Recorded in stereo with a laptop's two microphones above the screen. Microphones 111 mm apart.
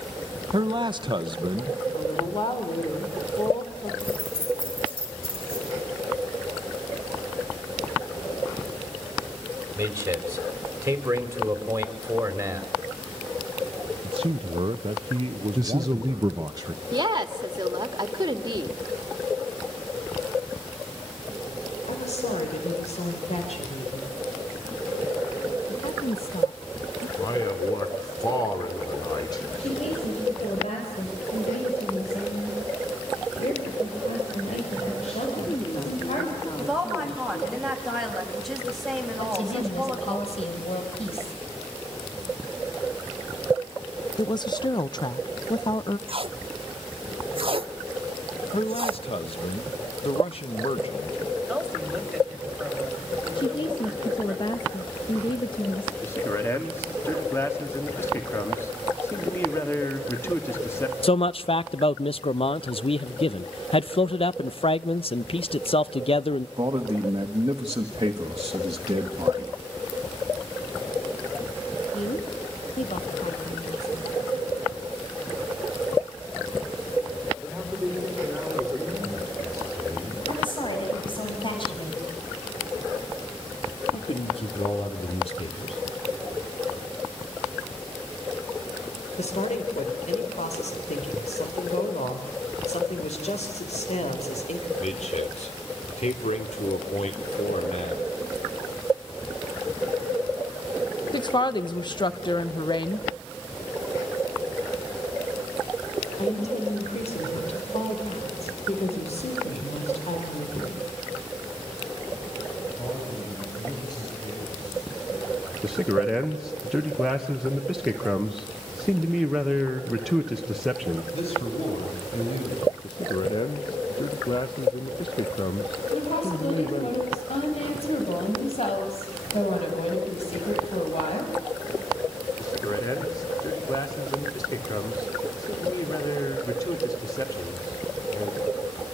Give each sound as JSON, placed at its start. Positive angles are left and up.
{"t": 0.5, "sound": "a man speaking", "side_deg": -45, "distance_m": 1.0}
{"t": 1.9, "sound": "a woman speaking", "side_deg": 50, "distance_m": 4.5}
{"t": 4.0, "sound": "keys jangling", "side_deg": 50, "distance_m": 6.0}
{"t": 9.8, "sound": "a man speaking", "side_deg": -20, "distance_m": 4.0}
{"t": 14.0, "sound": "a man speaking", "side_deg": -55, "distance_m": 0.7}
{"t": 15.6, "sound": "a man speaking", "side_deg": -35, "distance_m": 0.7}
{"t": 16.9, "sound": "a woman speaking", "side_deg": -40, "distance_m": 2.5}
{"t": 21.9, "sound": "a woman speaking", "side_deg": 75, "distance_m": 5.0}
{"t": 25.7, "sound": "a woman speaking", "side_deg": 60, "distance_m": 1.3}
{"t": 27.2, "sound": "a man speaking", "side_deg": 35, "distance_m": 3.0}
{"t": 29.6, "sound": "a woman speaking", "side_deg": 70, "distance_m": 5.5}
{"t": 35.3, "sound": "a woman speaking", "side_deg": 35, "distance_m": 2.5}
{"t": 36.6, "sound": "a woman speaking", "side_deg": 0, "distance_m": 7.5}
{"t": 39.2, "sound": "a woman speaking", "side_deg": 65, "distance_m": 4.5}
{"t": 44.2, "sound": "a woman speaking", "side_deg": 40, "distance_m": 0.6}
{"t": 46.1, "sound": "tape being pulled", "side_deg": -55, "distance_m": 0.7}
{"t": 48.5, "sound": "a man speaking", "side_deg": 55, "distance_m": 1.3}
{"t": 51.5, "sound": "a woman speaking", "side_deg": -5, "distance_m": 5.5}
{"t": 53.4, "sound": "a woman speaking", "side_deg": 45, "distance_m": 1.1}
{"t": 56.0, "sound": "a man speaking", "side_deg": 20, "distance_m": 2.5}
{"t": 61.0, "sound": "a man speaking", "side_deg": 55, "distance_m": 0.6}
{"t": 66.6, "sound": "a man speaking", "side_deg": -40, "distance_m": 1.4}
{"t": 71.9, "sound": "a woman speaking", "side_deg": 75, "distance_m": 2.0}
{"t": 77.4, "sound": "a man speaking", "side_deg": -5, "distance_m": 4.0}
{"t": 80.3, "sound": "a woman speaking", "side_deg": 45, "distance_m": 5.5}
{"t": 83.9, "sound": "a man speaking", "side_deg": 60, "distance_m": 3.0}
{"t": 89.2, "sound": "a man speaking", "side_deg": 80, "distance_m": 4.0}
{"t": 94.8, "sound": "a man speaking", "side_deg": 85, "distance_m": 2.5}
{"t": 101.1, "sound": "a woman speaking", "side_deg": 40, "distance_m": 1.0}
{"t": 106.2, "sound": "a woman speaking", "side_deg": 75, "distance_m": 5.0}
{"t": 112.8, "sound": "a man speaking", "side_deg": 35, "distance_m": 7.0}
{"t": 115.6, "sound": "a man speaking", "side_deg": -5, "distance_m": 1.2}
{"t": 121.1, "sound": "a man speaking", "side_deg": 65, "distance_m": 8.0}
{"t": 122.8, "sound": "a man speaking", "side_deg": 45, "distance_m": 1.0}
{"t": 125.9, "sound": "a woman speaking", "side_deg": 65, "distance_m": 8.0}
{"t": 132.4, "sound": "a man speaking", "side_deg": 30, "distance_m": 2.5}